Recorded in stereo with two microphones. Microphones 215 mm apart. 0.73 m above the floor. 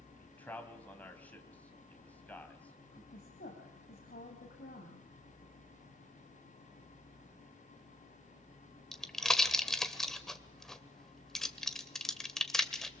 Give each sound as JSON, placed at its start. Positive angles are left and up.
{"t": 0.2, "sound": "a man speaking", "side_deg": 5, "distance_m": 4.0}
{"t": 3.1, "sound": "a woman speaking", "side_deg": 50, "distance_m": 4.5}
{"t": 8.9, "sound": "a pop", "side_deg": 0, "distance_m": 1.7}